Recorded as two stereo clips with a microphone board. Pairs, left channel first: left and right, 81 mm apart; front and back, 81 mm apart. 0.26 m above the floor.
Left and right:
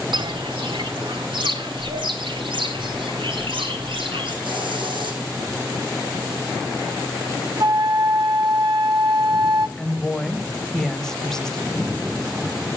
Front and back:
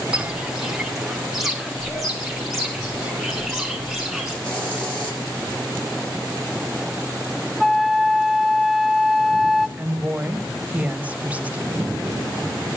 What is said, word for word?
And boy, he asked persistently,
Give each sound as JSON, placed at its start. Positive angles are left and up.
{"t": 0.1, "sound": "footsteps", "azimuth_deg": -105, "distance_m": 0.5}
{"t": 4.4, "sound": "a hiss", "azimuth_deg": -75, "distance_m": 6.0}
{"t": 7.6, "sound": "a flute", "azimuth_deg": -90, "distance_m": 0.7}
{"t": 9.8, "sound": "a woman speaking", "azimuth_deg": 160, "distance_m": 0.9}